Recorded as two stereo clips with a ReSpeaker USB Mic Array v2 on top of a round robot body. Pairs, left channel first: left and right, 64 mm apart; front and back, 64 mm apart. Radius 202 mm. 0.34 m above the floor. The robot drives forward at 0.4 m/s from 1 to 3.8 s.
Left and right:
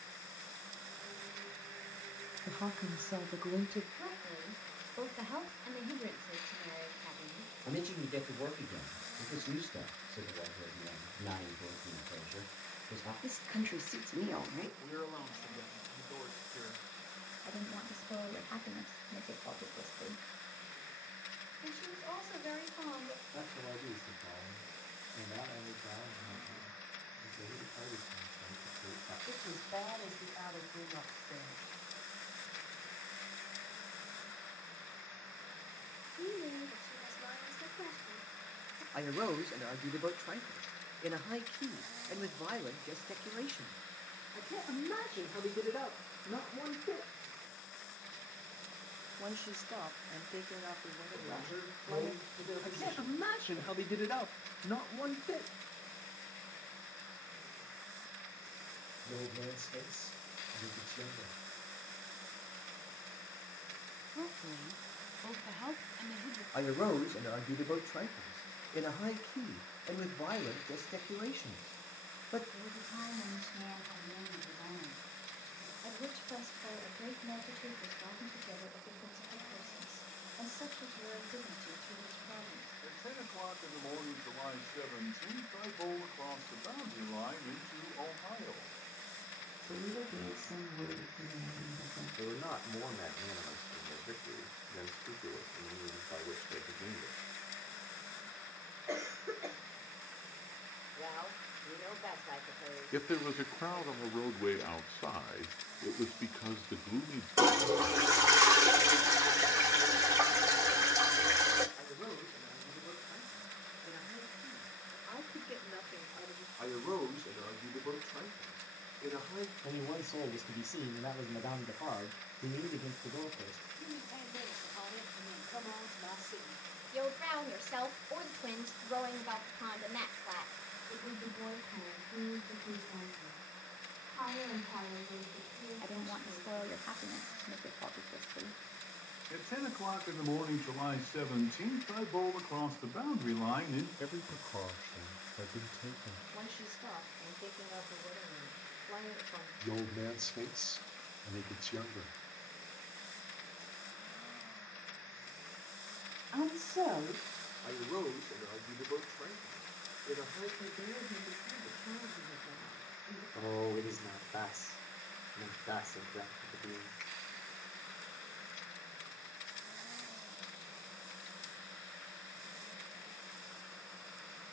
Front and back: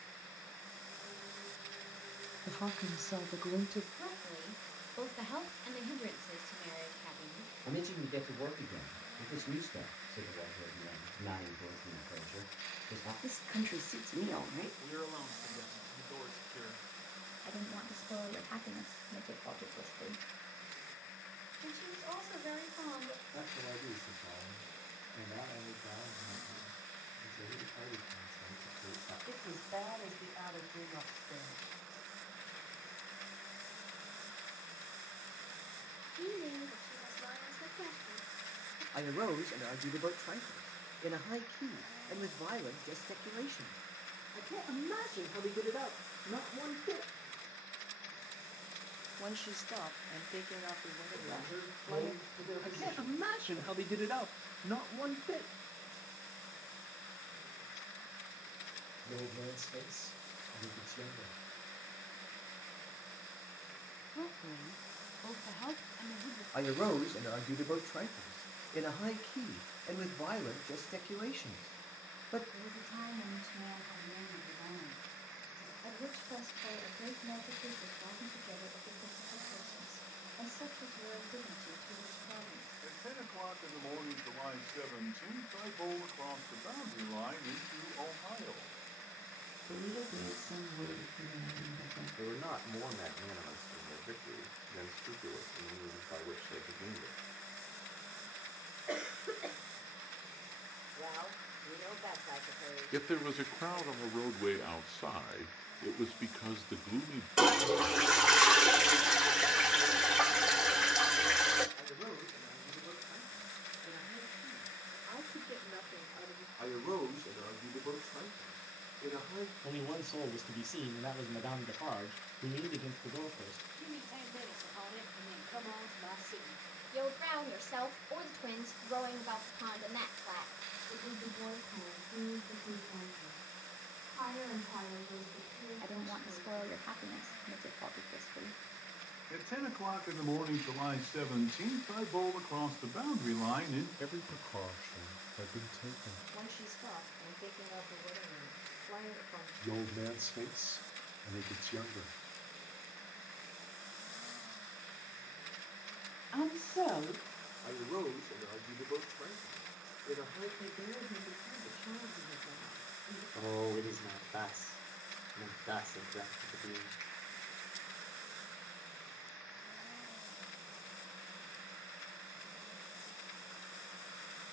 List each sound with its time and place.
2.5 s a woman speaking: 75° right, 1.4 m; by 3.9 s 125° right, 1.4 m
4.0 s a woman speaking: 85° right, 1.6 m
7.7 s a man speaking: 155° right, 4.5 m
13.2 s a woman speaking: 140° right, 1.8 m
14.8 s a man speaking: 120° left, 1.5 m
17.4 s a woman speaking: 95° left, 1.6 m
21.6 s a woman speaking: 155° left, 3.5 m
23.3 s a man speaking: straight behind, 6 m
29.3 s a woman speaking: 135° left, 3 m
36.1 s a woman speaking: 130° left, 2.5 m
38.9 s a man speaking: 160° right, 1.2 m
44.3 s a man speaking: 165° left, 3 m
49.2 s a woman speaking: 95° right, 1.0 m
51.1 s a man speaking: 165° right, 4.5 m
52.6 s a man speaking: 135° left, 1.4 m
59.0 s a man speaking: 170° left, 6 m
64.2 s a woman speaking: 20° right, 1.1 m
66.5 s a man speaking: 75° left, 1.1 m
72.5 s a woman speaking: 175° left, 4 m
75.8 s a woman speaking: straight behind, 4 m
82.8 s a man speaking: 125° left, 2 m
89.7 s a woman speaking: 150° right, 3.5 m
92.2 s a man speaking: 135° left, 1.5 m
98.9 s a cough: 115° right, 1.6 m
101.0 s a woman speaking: 170° left, 2.5 m
102.9 s a man speaking: 95° left, 0.9 m
107.4 s a toilet flushing: 100° right, 1.6 m
111.8 s a man speaking: straight behind, 3.5 m
115.1 s a woman speaking: 170° left, 2.5 m
116.6 s a man speaking: 155° right, 4 m
119.6 s a man speaking: 80° left, 1.6 m
123.8 s a woman speaking: 130° left, 2.5 m
126.9 s a woman speaking: 155° right, 2 m
130.9 s a woman speaking: 175° right, 4.5 m
135.8 s a woman speaking: 145° left, 1.2 m
139.3 s a man speaking: 125° left, 1.8 m
144.0 s a man speaking: 75° left, 0.9 m
146.3 s a woman speaking: 160° right, 2 m
149.6 s a man speaking: 160° left, 1.3 m
156.3 s a woman speaking: 65° right, 1.4 m
157.6 s a man speaking: 175° right, 3.5 m
160.6 s a woman speaking: 105° left, 1.4 m
163.3 s a man speaking: 120° left, 1.8 m
167.0 s a finger snap: 175° right, 2 m